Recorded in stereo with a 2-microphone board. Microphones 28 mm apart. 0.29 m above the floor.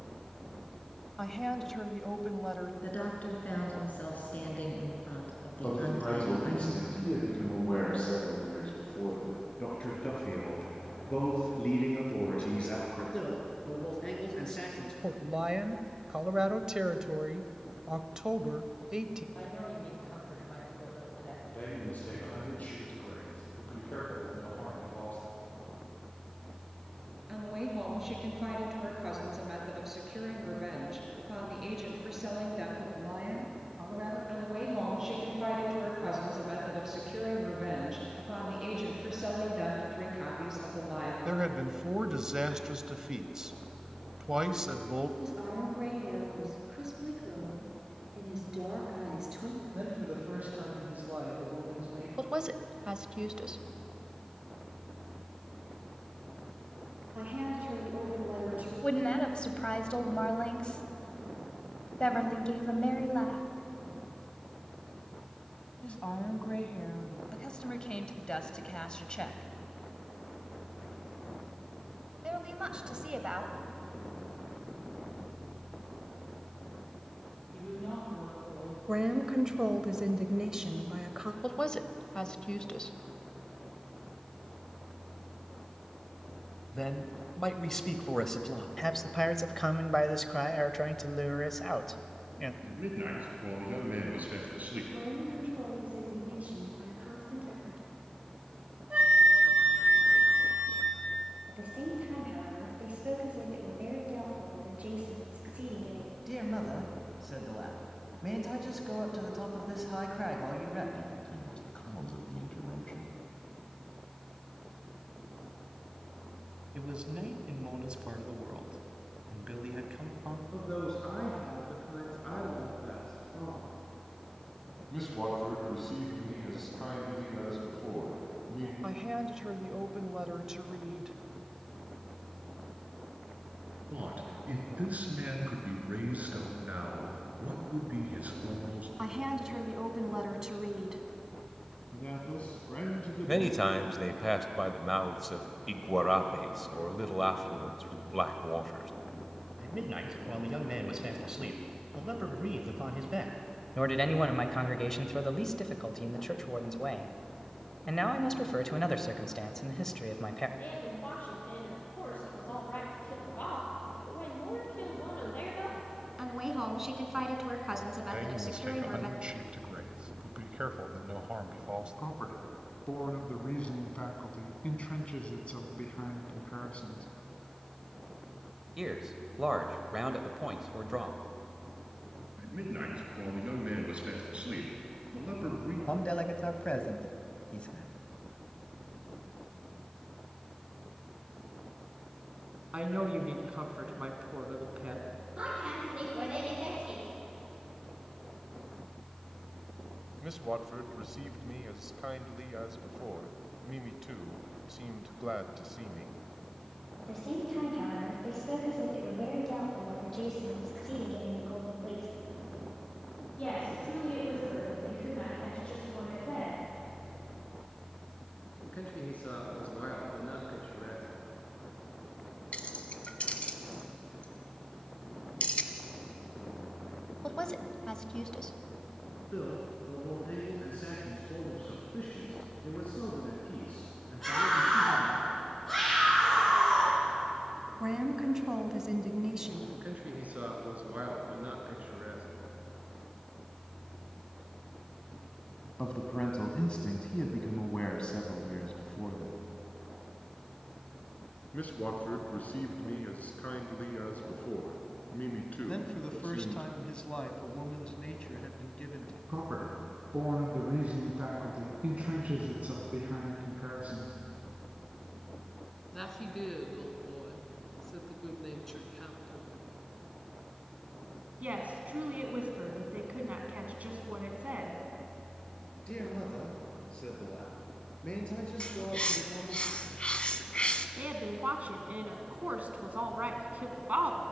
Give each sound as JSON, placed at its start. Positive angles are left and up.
{"t": 1.2, "sound": "a woman speaking", "side_deg": 10, "distance_m": 1.4}
{"t": 2.8, "sound": "a woman speaking", "side_deg": 75, "distance_m": 3.0}
{"t": 5.6, "sound": "a man speaking", "side_deg": 50, "distance_m": 8.0}
{"t": 9.6, "sound": "a man speaking", "side_deg": 45, "distance_m": 4.5}
{"t": 13.1, "sound": "a man speaking", "side_deg": 25, "distance_m": 5.0}
{"t": 15.0, "sound": "a woman speaking", "side_deg": -20, "distance_m": 1.0}
{"t": 19.4, "sound": "a woman speaking", "side_deg": 35, "distance_m": 7.5}
{"t": 21.5, "sound": "a man speaking", "side_deg": 70, "distance_m": 7.5}
{"t": 27.3, "sound": "a woman speaking", "side_deg": -15, "distance_m": 4.5}
{"t": 32.8, "sound": "a woman speaking", "side_deg": -55, "distance_m": 2.5}
{"t": 34.3, "sound": "a woman speaking", "side_deg": -10, "distance_m": 5.0}
{"t": 41.2, "sound": "a man speaking", "side_deg": -20, "distance_m": 1.1}
{"t": 45.2, "sound": "a woman speaking", "side_deg": -20, "distance_m": 5.5}
{"t": 49.7, "sound": "a man speaking", "side_deg": -65, "distance_m": 9.0}
{"t": 52.2, "sound": "a woman speaking", "side_deg": -30, "distance_m": 1.2}
{"t": 57.1, "sound": "a woman speaking", "side_deg": -70, "distance_m": 5.5}
{"t": 58.8, "sound": "a woman speaking", "side_deg": 40, "distance_m": 1.8}
{"t": 65.8, "sound": "a woman speaking", "side_deg": 50, "distance_m": 1.7}
{"t": 67.3, "sound": "a woman speaking", "side_deg": 35, "distance_m": 1.4}
{"t": 72.2, "sound": "a woman speaking", "side_deg": -35, "distance_m": 1.8}
{"t": 77.5, "sound": "a woman speaking", "side_deg": 40, "distance_m": 7.5}
{"t": 78.9, "sound": "a woman speaking", "side_deg": -20, "distance_m": 1.0}
{"t": 81.4, "sound": "a woman speaking", "side_deg": 30, "distance_m": 1.0}
{"t": 86.7, "sound": "a man speaking", "side_deg": 15, "distance_m": 1.2}
{"t": 88.8, "sound": "a man speaking", "side_deg": 10, "distance_m": 0.9}
{"t": 92.6, "sound": "a man speaking", "side_deg": -75, "distance_m": 5.5}
{"t": 94.9, "sound": "a woman speaking", "side_deg": -60, "distance_m": 7.0}
{"t": 98.9, "sound": "a flute", "side_deg": -55, "distance_m": 1.8}
{"t": 101.5, "sound": "a woman speaking", "side_deg": -55, "distance_m": 6.5}
{"t": 106.3, "sound": "a man speaking", "side_deg": -5, "distance_m": 2.0}
{"t": 111.0, "sound": "a man speaking", "side_deg": 40, "distance_m": 1.6}
{"t": 116.7, "sound": "a man speaking", "side_deg": -40, "distance_m": 2.0}
{"t": 120.5, "sound": "a woman speaking", "side_deg": 25, "distance_m": 3.5}
{"t": 124.9, "sound": "a man speaking", "side_deg": 5, "distance_m": 7.5}
{"t": 128.8, "sound": "a woman speaking", "side_deg": -20, "distance_m": 1.1}
{"t": 133.9, "sound": "a man speaking", "side_deg": -65, "distance_m": 3.5}
{"t": 139.0, "sound": "a woman speaking", "side_deg": -20, "distance_m": 1.8}
{"t": 141.9, "sound": "a man speaking", "side_deg": 55, "distance_m": 1.8}
{"t": 143.3, "sound": "a man speaking", "side_deg": 5, "distance_m": 1.1}
{"t": 149.6, "sound": "a man speaking", "side_deg": -20, "distance_m": 1.4}
{"t": 153.8, "sound": "a man speaking", "side_deg": 15, "distance_m": 1.3}
{"t": 160.6, "sound": "a woman speaking", "side_deg": 70, "distance_m": 6.5}
{"t": 166.2, "sound": "a woman speaking", "side_deg": -15, "distance_m": 2.5}
{"t": 168.1, "sound": "a man speaking", "side_deg": -40, "distance_m": 1.4}
{"t": 172.0, "sound": "a man speaking", "side_deg": 50, "distance_m": 2.5}
{"t": 178.8, "sound": "a man speaking", "side_deg": -15, "distance_m": 1.1}
{"t": 182.4, "sound": "a man speaking", "side_deg": -45, "distance_m": 4.5}
{"t": 185.9, "sound": "a man speaking", "side_deg": 45, "distance_m": 1.6}
{"t": 192.7, "sound": "a woman speaking", "side_deg": -45, "distance_m": 2.5}
{"t": 195.4, "sound": "a woman speaking", "side_deg": -35, "distance_m": 9.0}
{"t": 200.2, "sound": "a man speaking", "side_deg": -10, "distance_m": 1.1}
{"t": 207.0, "sound": "a woman speaking", "side_deg": 5, "distance_m": 10.0}
{"t": 213.4, "sound": "a woman speaking", "side_deg": 50, "distance_m": 9.0}
{"t": 218.6, "sound": "a man speaking", "side_deg": 65, "distance_m": 2.5}
{"t": 222.5, "sound": "keys jangling", "side_deg": 55, "distance_m": 1.3}
{"t": 227.2, "sound": "a woman speaking", "side_deg": 25, "distance_m": 1.2}
{"t": 229.3, "sound": "a man speaking", "side_deg": 65, "distance_m": 3.5}
{"t": 234.2, "sound": "a scream", "side_deg": 10, "distance_m": 9.5}
{"t": 237.8, "sound": "a woman speaking", "side_deg": -20, "distance_m": 2.0}
{"t": 239.7, "sound": "a man speaking", "side_deg": -65, "distance_m": 3.5}
{"t": 245.8, "sound": "a man speaking", "side_deg": 40, "distance_m": 1.7}
{"t": 251.5, "sound": "a man speaking", "side_deg": 70, "distance_m": 3.0}
{"t": 255.7, "sound": "a man speaking", "side_deg": 35, "distance_m": 1.6}
{"t": 259.3, "sound": "a man speaking", "side_deg": -55, "distance_m": 2.5}
{"t": 265.9, "sound": "a woman speaking", "side_deg": 10, "distance_m": 3.0}
{"t": 271.4, "sound": "a woman speaking", "side_deg": -65, "distance_m": 3.0}
{"t": 275.9, "sound": "a man speaking", "side_deg": 40, "distance_m": 4.5}
{"t": 278.6, "sound": "a bird", "side_deg": 45, "distance_m": 1.0}
{"t": 281.0, "sound": "a woman speaking", "side_deg": -65, "distance_m": 2.5}